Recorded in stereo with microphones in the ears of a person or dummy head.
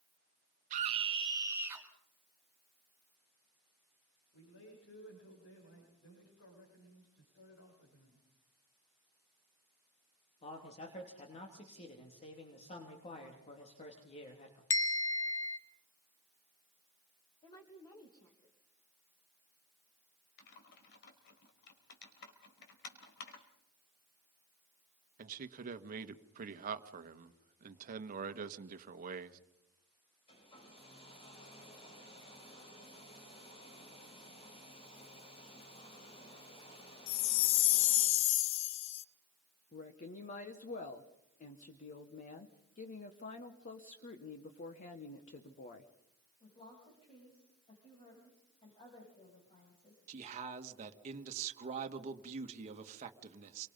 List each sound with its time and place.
0.7 s a scream: 45° right (ahead or behind), 1.9 m; by 1.9 s 10° right (ahead or behind), 3 m
4.3 s a man speaking: 85° left, 8 m
10.4 s a man speaking: 40° left (ahead or behind), 3 m
14.7 s a bell: 20° left (ahead or behind), 0.9 m
17.4 s a woman speaking: 20° left (ahead or behind), 2.5 m
20.4 s typing on a keyboard: 65° left (ahead or behind), 3.5 m
25.2 s a man speaking: 50° right (ahead or behind), 1.4 m
30.3 s a hair dryer: 35° left (ahead or behind), 7.5 m
37.1 s a chime: 70° left (ahead or behind), 0.8 m
39.7 s a woman speaking: 40° left (ahead or behind), 1.4 m
46.4 s a woman speaking: 35° left (ahead or behind), 7.5 m
50.1 s a man speaking: 40° right (ahead or behind), 1.9 m